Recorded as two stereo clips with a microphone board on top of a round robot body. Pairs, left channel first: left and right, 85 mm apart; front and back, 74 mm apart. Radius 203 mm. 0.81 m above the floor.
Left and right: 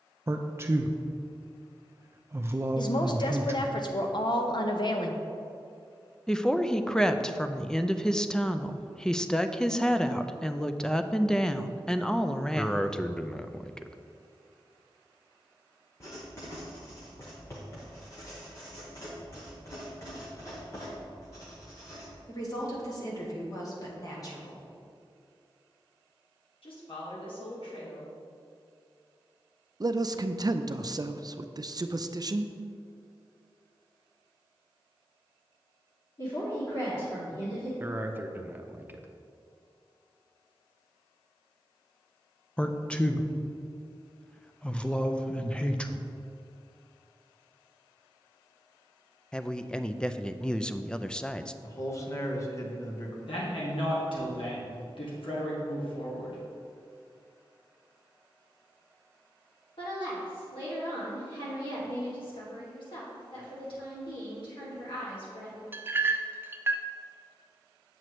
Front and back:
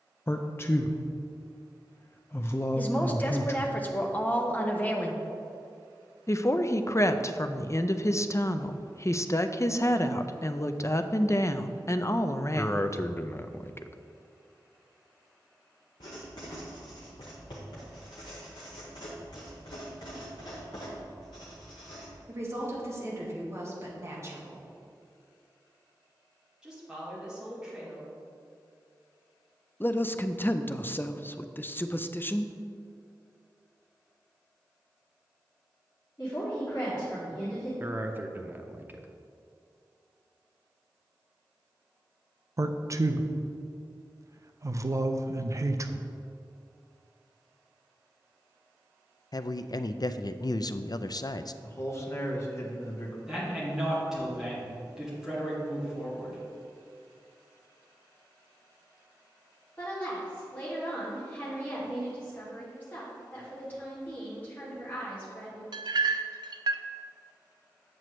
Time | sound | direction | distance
0.3 | a man speaking | 45° right | 0.6 m
2.8 | a woman speaking | 65° left | 1.0 m
6.3 | a woman speaking | 10° left | 0.6 m
12.6 | a man speaking | 15° left | 0.6 m
16.0 | writing | 35° left | 0.7 m
22.3 | a woman speaking | 130° left | 2 m
26.6 | a woman speaking | 100° left | 2.5 m
29.8 | a man speaking | 60° right | 0.6 m
36.2 | a woman speaking | 60° left | 2.5 m
37.8 | a man speaking | 135° right | 1.0 m
42.6 | a man speaking | 165° left | 0.7 m
49.3 | a man speaking | 10° left | 0.5 m
51.6 | a man speaking | 45° left | 1.4 m
53.3 | a man speaking | 95° left | 2 m
59.8 | a woman speaking | 70° left | 2.5 m
65.7 | a clink | 155° right | 0.5 m